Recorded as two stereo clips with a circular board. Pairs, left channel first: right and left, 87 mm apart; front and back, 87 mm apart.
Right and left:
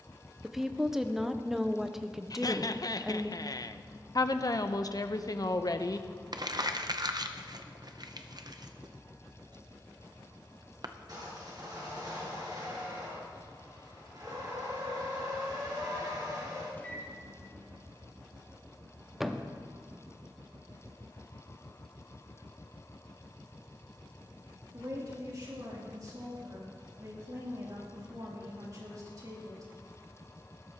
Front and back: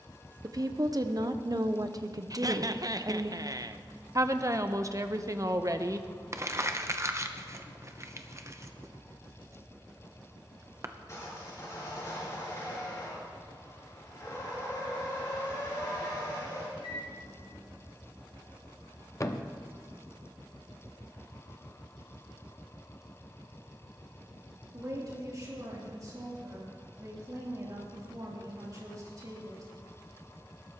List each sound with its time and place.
0.4 s a woman speaking: 175° left, 0.7 m
2.3 s laughter: 135° right, 0.6 m
4.2 s a woman speaking: 130° right, 0.8 m
6.3 s crumpling: 125° left, 0.8 m
11.1 s sawing: 55° left, 5.5 m
16.8 s a microwave: 15° right, 1.9 m
19.2 s a thud: 5° left, 0.7 m
24.7 s a woman speaking: 135° left, 3 m